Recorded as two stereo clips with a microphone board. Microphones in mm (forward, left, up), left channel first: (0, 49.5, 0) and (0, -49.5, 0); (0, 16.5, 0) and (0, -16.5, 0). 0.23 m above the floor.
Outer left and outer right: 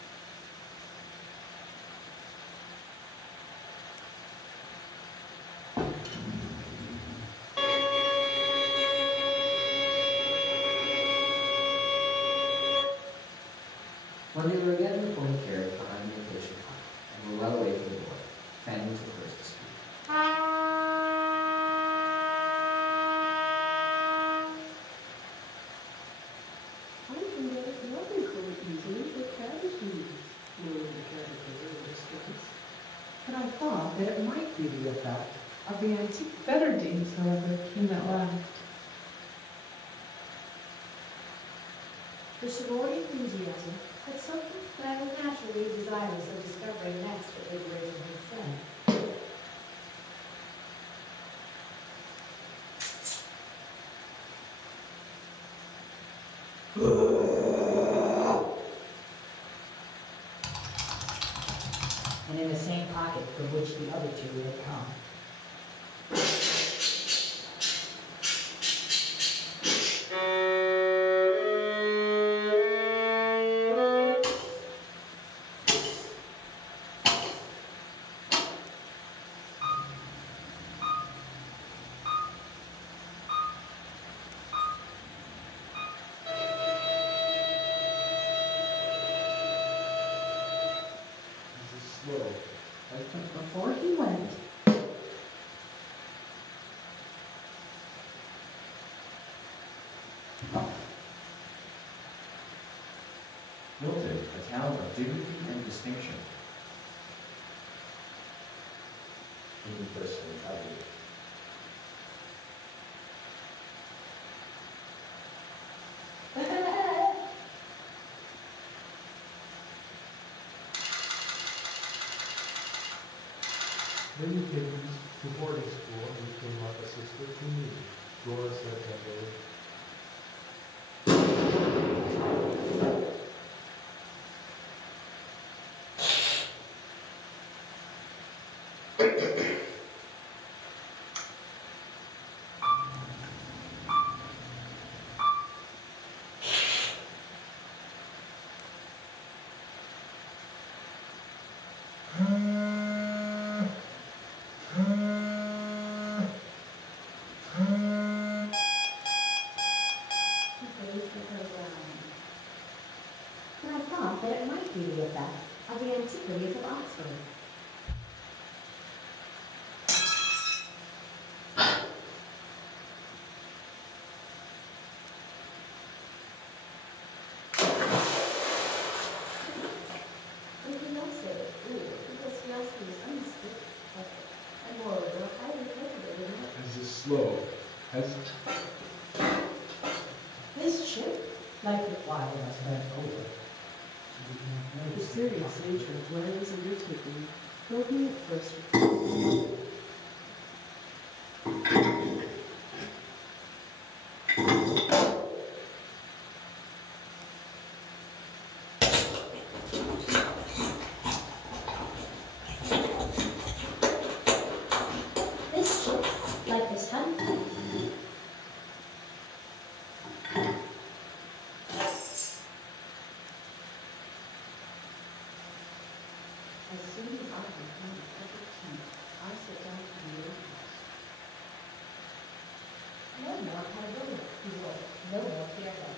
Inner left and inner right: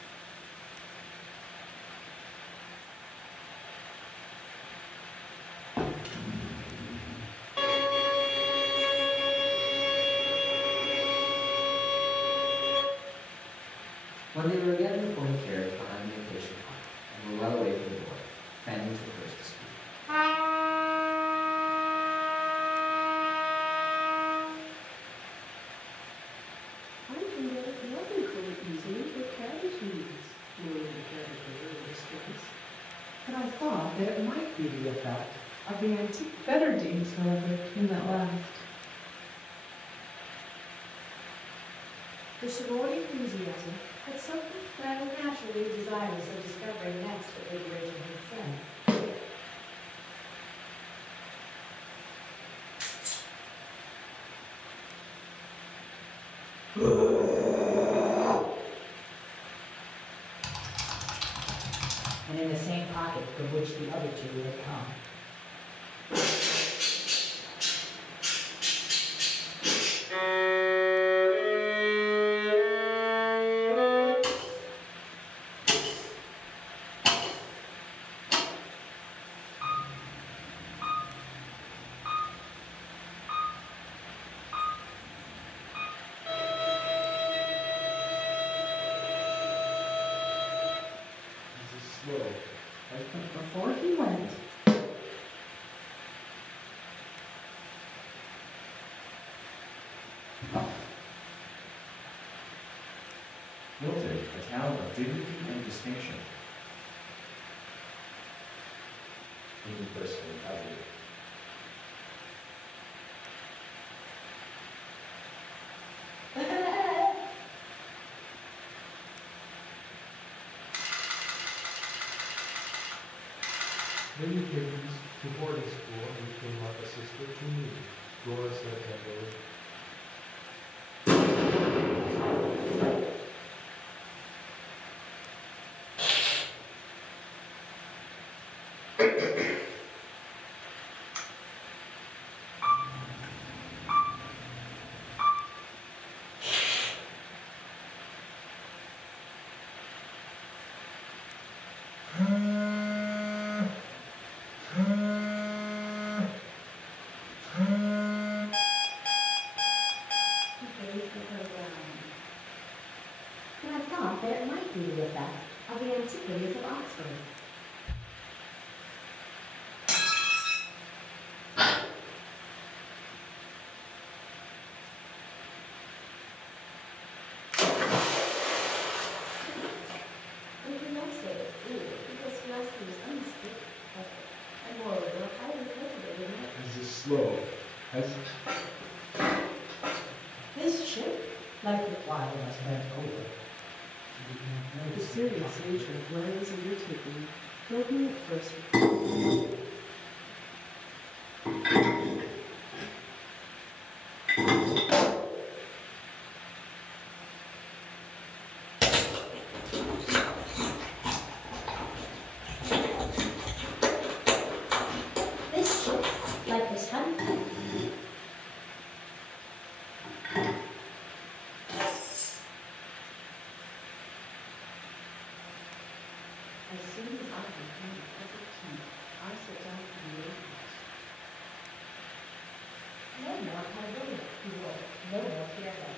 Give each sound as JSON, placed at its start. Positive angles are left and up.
{"t": 5.8, "sound": "a drawer", "side_deg": -40, "distance_m": 0.6}
{"t": 7.6, "sound": "a violin", "side_deg": -5, "distance_m": 0.5}
{"t": 14.3, "sound": "a man speaking", "side_deg": -25, "distance_m": 1.2}
{"t": 20.1, "sound": "a trumpet", "side_deg": -30, "distance_m": 0.7}
{"t": 27.1, "sound": "a woman speaking", "side_deg": -15, "distance_m": 1.0}
{"t": 33.3, "sound": "a woman speaking", "side_deg": -5, "distance_m": 1.2}
{"t": 36.5, "sound": "a woman speaking", "side_deg": 15, "distance_m": 0.9}
{"t": 42.4, "sound": "a woman speaking", "side_deg": -5, "distance_m": 1.1}
{"t": 44.8, "sound": "a woman speaking", "side_deg": -25, "distance_m": 1.6}
{"t": 48.9, "sound": "a snare drum", "side_deg": -45, "distance_m": 0.6}
{"t": 52.8, "sound": "keys jangling", "side_deg": -30, "distance_m": 0.9}
{"t": 56.8, "sound": "a scream", "side_deg": -25, "distance_m": 1.8}
{"t": 60.4, "sound": "typing on a keyboard", "side_deg": -5, "distance_m": 0.6}
{"t": 62.2, "sound": "a man speaking", "side_deg": -30, "distance_m": 1.9}
{"t": 66.1, "sound": "a bird", "side_deg": -5, "distance_m": 0.9}
{"t": 70.1, "sound": "a violin", "side_deg": -40, "distance_m": 1.6}
{"t": 74.2, "sound": "a pop", "side_deg": 5, "distance_m": 1.6}
{"t": 79.6, "sound": "a camera shutter", "side_deg": -65, "distance_m": 1.2}
{"t": 86.3, "sound": "a violin", "side_deg": -45, "distance_m": 1.4}
{"t": 91.5, "sound": "a man speaking", "side_deg": 5, "distance_m": 1.8}
{"t": 93.1, "sound": "a woman speaking", "side_deg": -15, "distance_m": 1.1}
{"t": 94.7, "sound": "a snare drum", "side_deg": -25, "distance_m": 0.6}
{"t": 100.4, "sound": "a drawer", "side_deg": -25, "distance_m": 1.8}
{"t": 103.8, "sound": "a man speaking", "side_deg": -15, "distance_m": 1.8}
{"t": 109.6, "sound": "a man speaking", "side_deg": -25, "distance_m": 1.0}
{"t": 116.3, "sound": "laughter", "side_deg": -25, "distance_m": 1.1}
{"t": 120.7, "sound": "a camera shutter", "side_deg": -60, "distance_m": 0.8}
{"t": 124.2, "sound": "a man speaking", "side_deg": 10, "distance_m": 1.4}
{"t": 131.1, "sound": "an explosion", "side_deg": 45, "distance_m": 1.2}
{"t": 136.0, "sound": "a hiss", "side_deg": 35, "distance_m": 0.9}
{"t": 139.0, "sound": "throat clearing", "side_deg": -60, "distance_m": 1.0}
{"t": 142.6, "sound": "a camera shutter", "side_deg": -25, "distance_m": 1.0}
{"t": 146.4, "sound": "a hiss", "side_deg": -15, "distance_m": 1.2}
{"t": 152.0, "sound": "a phone buzzing", "side_deg": -15, "distance_m": 1.4}
{"t": 158.5, "sound": "an alarm clock", "side_deg": 55, "distance_m": 0.5}
{"t": 160.6, "sound": "a woman speaking", "side_deg": -20, "distance_m": 1.9}
{"t": 163.6, "sound": "a woman speaking", "side_deg": -10, "distance_m": 1.3}
{"t": 167.9, "sound": "a thud", "side_deg": -30, "distance_m": 0.5}
{"t": 169.9, "sound": "dishes clattering", "side_deg": -30, "distance_m": 0.9}
{"t": 171.6, "sound": "a gasp", "side_deg": 10, "distance_m": 1.8}
{"t": 177.5, "sound": "a splash", "side_deg": 20, "distance_m": 1.1}
{"t": 180.6, "sound": "a woman speaking", "side_deg": -25, "distance_m": 1.7}
{"t": 186.6, "sound": "a man speaking", "side_deg": 5, "distance_m": 1.7}
{"t": 188.2, "sound": "a squeak", "side_deg": -60, "distance_m": 1.2}
{"t": 190.6, "sound": "a woman speaking", "side_deg": -30, "distance_m": 1.7}
{"t": 192.0, "sound": "a man speaking", "side_deg": 25, "distance_m": 1.3}
{"t": 194.9, "sound": "a woman speaking", "side_deg": -10, "distance_m": 1.6}
{"t": 198.7, "sound": "dishes clattering", "side_deg": -20, "distance_m": 1.9}
{"t": 204.9, "sound": "a pop", "side_deg": 30, "distance_m": 0.5}
{"t": 208.8, "sound": "chewing", "side_deg": -5, "distance_m": 1.4}
{"t": 215.5, "sound": "a woman speaking", "side_deg": 20, "distance_m": 1.5}
{"t": 217.2, "sound": "dishes clattering", "side_deg": 10, "distance_m": 1.3}
{"t": 221.7, "sound": "keys jangling", "side_deg": 30, "distance_m": 1.1}
{"t": 226.7, "sound": "a woman speaking", "side_deg": -30, "distance_m": 1.6}
{"t": 233.2, "sound": "a woman speaking", "side_deg": 25, "distance_m": 1.1}